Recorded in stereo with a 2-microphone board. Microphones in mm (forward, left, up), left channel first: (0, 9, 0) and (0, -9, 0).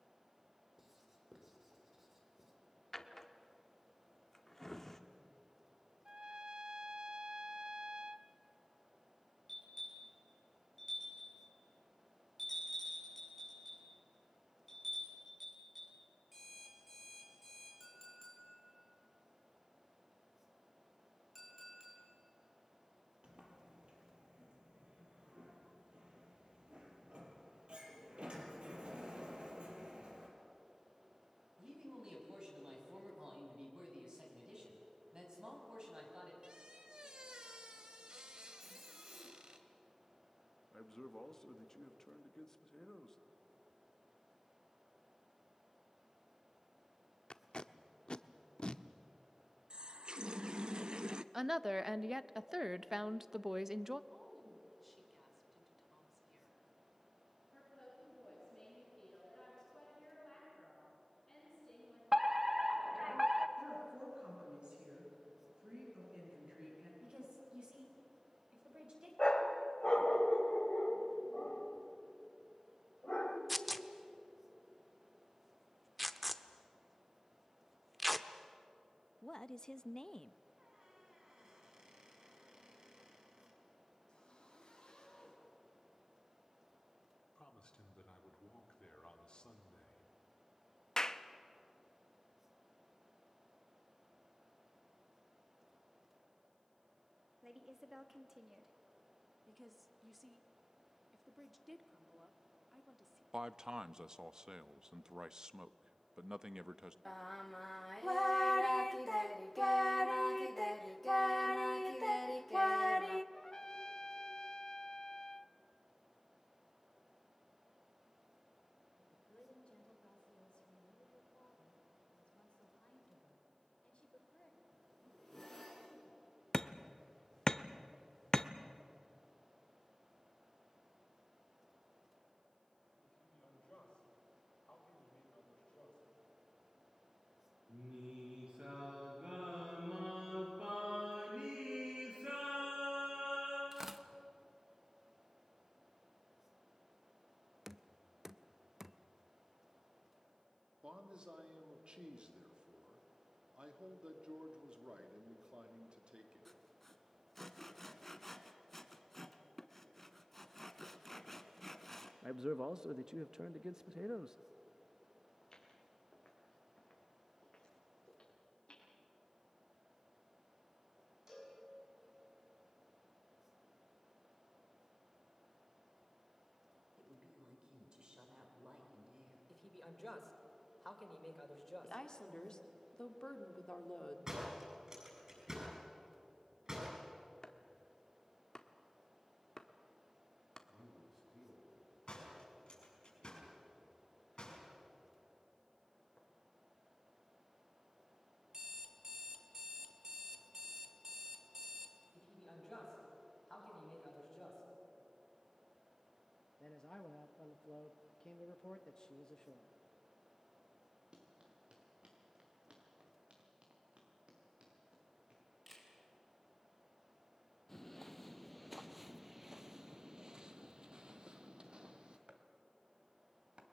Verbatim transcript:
I observe also that you have turned against potatoes. Another and yet a third found the boys enjoy. Oh, she gasped into Tom's ear. Her provoking voice made me feel that I was quite a pure black girl, and sing with. There are four companies here, three of infantry and. Because, you see, if the bridge did. What is his name? Promised him that I would walk there on a Sunday. Lady Isabel continued. Because, you see, if the bridge did crumble up, I want to see. Five times I saw sails and thrice smoke, but nothing ever touched me. Fond as I am of cheese, therefore, I hold that George was right in declining to take it. I observe also that you have turned against potatoes. It would be like him to shut out light and air. If he be unjust, how can he make others just? The Icelanders, though burdened with our load, if he be unjust, how can he make others just? Then as I went out on the float, came the report that she was ashore.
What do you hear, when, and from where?
0.8 s writing: 20° right (ahead or behind), 3.5 m
2.9 s a drawer: 20° left (ahead or behind), 1.2 m
6.0 s a trumpet: 50° right (ahead or behind), 0.7 m
9.5 s a bell: 10° left (ahead or behind), 8.5 m
16.3 s an alarm clock: 5° right (ahead or behind), 8 m
17.8 s a clink: centre (ahead or behind), 5.5 m
23.2 s a sliding door: 70° right (ahead or behind), 4 m
31.6 s a man speaking: 45° right (ahead or behind), 6 m
36.4 s a squeak: 50° right (ahead or behind), 1.9 m
38.6 s a zipper: centre (ahead or behind), 4.5 m
40.7 s a man speaking: 20° left (ahead or behind), 1.5 m
47.3 s tape being pulled: 65° left (ahead or behind), 0.7 m
49.7 s a running tap: 60° right (ahead or behind), 0.6 m
51.3 s a woman speaking: 25° right (ahead or behind), 0.6 m
54.1 s a woman speaking: centre (ahead or behind), 3.5 m
57.5 s a woman speaking: 20° left (ahead or behind), 8 m
62.1 s a fire alarm: 20° right (ahead or behind), 1.3 m
63.6 s a woman speaking: 70° right (ahead or behind), 9 m
67.0 s a woman speaking: 60° right (ahead or behind), 6.5 m
69.2 s a dog barking: 60° left (ahead or behind), 1.8 m
73.5 s tearing paper: centre (ahead or behind), 0.8 m
79.2 s a woman speaking: 35° left (ahead or behind), 0.5 m
80.6 s a squeak: 50° right (ahead or behind), 4.5 m
84.1 s a zipper: 50° left (ahead or behind), 6.5 m
87.3 s a man speaking: 60° left (ahead or behind), 2.5 m
91.0 s a clap: 35° left (ahead or behind), 0.8 m
97.4 s a woman speaking: 25° right (ahead or behind), 1.3 m
99.5 s a woman speaking: 5° right (ahead or behind), 1.4 m
103.3 s a man speaking: 35° right (ahead or behind), 0.6 m
107.0 s singing: 5° left (ahead or behind), 0.7 m
113.3 s a trumpet: 35° left (ahead or behind), 0.6 m
119.0 s a woman speaking: 80° left, 3 m
124.7 s a zipper: 10° left (ahead or behind), 10 m
126.5 s hammering: 40° left (ahead or behind), 0.6 m
133.0 s a man speaking: 80° left, 4 m
137.7 s singing: 75° right (ahead or behind), 7 m
143.7 s tearing paper: 20° right (ahead or behind), 1.1 m
147.7 s knocking: 25° right (ahead or behind), 0.5 m
150.8 s a man speaking: 65° right (ahead or behind), 2 m
156.4 s sawing: 15° left (ahead or behind), 1.4 m
162.2 s a man speaking: 40° right (ahead or behind), 0.5 m
165.4 s footsteps: 35° left (ahead or behind), 4.5 m; by 168.9 s 55° left (ahead or behind), 6 m
171.3 s a cowbell: 35° right (ahead or behind), 7 m
177.0 s a woman speaking: 50° right (ahead or behind), 3.5 m
179.5 s a man speaking: 10° left (ahead or behind), 2.5 m
181.8 s a woman speaking: 45° left (ahead or behind), 1.9 m
184.3 s a door slam: 30° right (ahead or behind), 7.5 m
187.4 s chopping: 35° left (ahead or behind), 1.3 m
190.7 s a man speaking: 20° right (ahead or behind), 8.5 m
192.1 s a door slam: 50° left (ahead or behind), 5.5 m
196.2 s tapping: 55° left (ahead or behind), 3.5 m
198.5 s an alarm clock: 35° right (ahead or behind), 1.8 m
202.1 s a man speaking: 20° left (ahead or behind), 7 m
206.6 s a man speaking: 40° left (ahead or behind), 0.9 m
211.1 s running footsteps: 60° right (ahead or behind), 4 m; by 215.4 s 75° right (ahead or behind), 7 m
215.7 s a camera shutter: 10° right (ahead or behind), 4.5 m
217.7 s footsteps: 20° left (ahead or behind), 1.5 m; by 222.2 s 65° right (ahead or behind), 1.9 m
222.3 s chopping: 80° right, 2.0 m